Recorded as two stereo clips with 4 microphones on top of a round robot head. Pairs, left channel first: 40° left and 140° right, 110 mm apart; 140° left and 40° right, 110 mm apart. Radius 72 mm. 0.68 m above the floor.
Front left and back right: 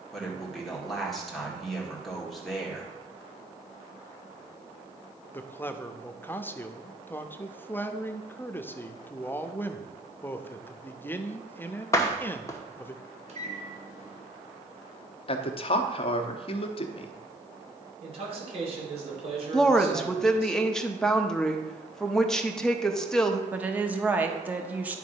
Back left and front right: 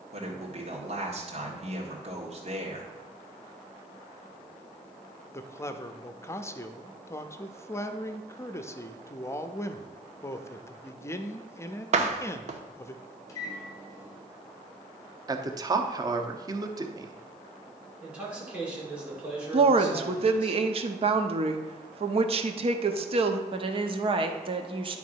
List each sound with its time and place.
0.1 s a man speaking: 50° right, 1.9 m
5.3 s a man speaking: 95° left, 0.6 m
11.9 s a door slam: 25° right, 0.9 m
13.3 s a microwave: 160° right, 1.9 m
15.3 s a man speaking: 15° left, 0.9 m
18.0 s a man speaking: 115° right, 2.5 m
19.5 s a woman speaking: 45° right, 0.8 m
23.5 s a woman speaking: 65° right, 1.0 m